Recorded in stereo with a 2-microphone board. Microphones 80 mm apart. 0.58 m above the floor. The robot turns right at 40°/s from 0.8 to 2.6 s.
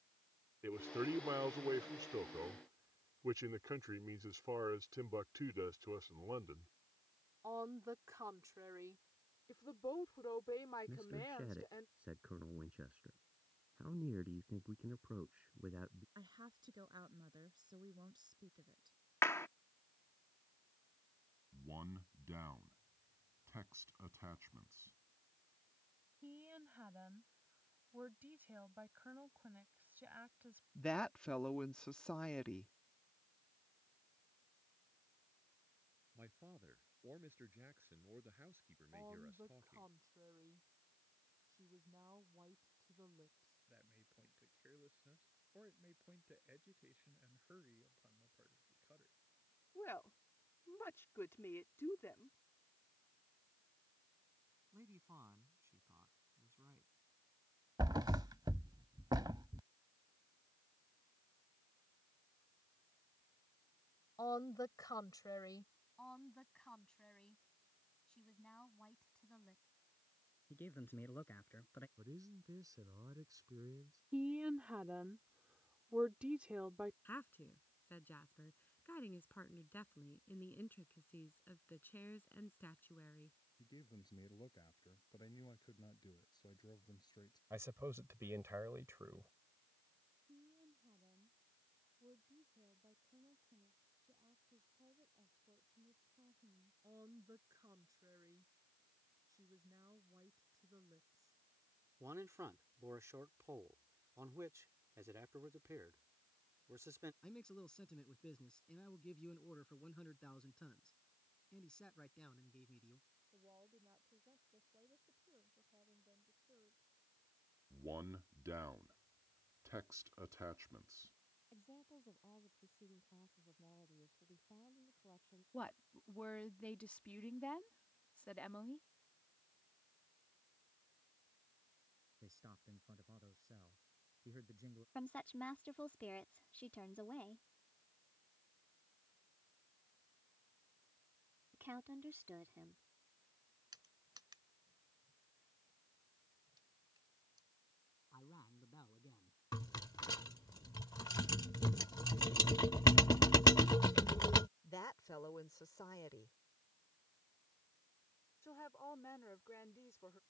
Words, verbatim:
It was thirty miles away from Stockholm, which in the country means as far as Timbuktu does to us in London. On the contrary, if the boat would obey my Mister commands Shattuck, and... said Colonel Winchester, how near do you think we can approach without... I have to go out, Mother, so we won't speak of it. One down. Text attachments. He and Haddon were detailed by Colonel Quinnox to act as that fellow in society. My father, or Mister Jackson, or the housekeeper may On hear us talking. On the contrary, she was now white to the lips. That may point to carelessness, or it may point to agitation and hurry upon the part of the cutter. Well, much good may it do them. Lady Fawn, she thought, was right. On the contrary. On the contrary. She was now white to the lips. He gave them to me to look after, but I... But isn't this an odd experience? He and Haddon were detailed by... Have to, said Jasper, guiding his partner deftly in the intricacies of the chairs and statuary. He gave them to me to look after, but I knew I could not do it, so I drove them straight. I suppose it to be entirely true. He and Haddon were detailed by Colonel Quinnox to act as private escort to Miss Calhoun. On the contrary, she was now white to the lips. One in front bore a short pole, on which, as it afterwards appeared, were suspended. I mix a little sentiment with business, and I will give you an order for one hundred thousand tons. And he sat right down and gave me the order. The wall did not present the slightest appearance of having been disturbed. One down. Text attachments. Examples of all the preceding classes of melodies will be found in the collection. What, were they disputing then? Said Emily. They stopped in front of Otto's cell. He heard the jingle. From such masterful spirits, she turns away. The Count understood him. I rang the bell again. That fellow in society. She'll have all manner of grandees for her.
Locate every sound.
0.6 s a man speaking: 140° right; by 6.7 s 70° right
7.4 s a woman speaking: 40° right (ahead or behind)
9.5 s a woman speaking: 60° left (ahead or behind)
10.9 s a man speaking: 15° right (ahead or behind)
16.1 s a woman speaking: 65° right (ahead or behind)
19.2 s a clap: 35° left (ahead or behind)
21.5 s a man speaking: 35° right (ahead or behind)
26.2 s a woman speaking: 25° right (ahead or behind)
30.8 s a woman speaking: 10° left (ahead or behind)
36.1 s a man speaking: 25° right (ahead or behind)
38.9 s a woman speaking: 40° right (ahead or behind)
43.7 s a man speaking: 20° right (ahead or behind)
49.8 s a woman speaking: 30° left (ahead or behind)
54.7 s a man speaking: 35° right (ahead or behind)
57.8 s a thud: 65° right (ahead or behind)
64.2 s a woman speaking: 50° left (ahead or behind)
66.0 s a woman speaking: 10° left (ahead or behind)
70.5 s a man speaking: 25° left (ahead or behind)
72.0 s a man speaking: 45° right (ahead or behind)
74.1 s a woman speaking: 15° right (ahead or behind)
77.0 s a woman speaking: 25° left (ahead or behind)
83.6 s a man speaking: 60° left (ahead or behind)
87.5 s a man speaking: 35° right (ahead or behind)
90.3 s a woman speaking: 70° right (ahead or behind)
96.8 s a woman speaking: 45° right (ahead or behind)
102.0 s a man speaking: 35° right (ahead or behind)
107.2 s a man speaking: 10° left (ahead or behind)
113.3 s a woman speaking: 45° right (ahead or behind)
117.7 s a man speaking: 40° right (ahead or behind)
121.5 s a woman speaking: 30° left (ahead or behind)
125.5 s a woman speaking: 15° left (ahead or behind)
132.2 s a man speaking: 45° right (ahead or behind)
134.9 s a woman speaking: 20° left (ahead or behind)
141.5 s a woman speaking: 30° right (ahead or behind)
143.7 s crushing: 65° right (ahead or behind)
148.1 s a man speaking: 55° left (ahead or behind)
149.5 s a rattle: 55° left (ahead or behind)
154.6 s a woman speaking: 50° left (ahead or behind)
158.4 s a woman speaking: 35° left (ahead or behind)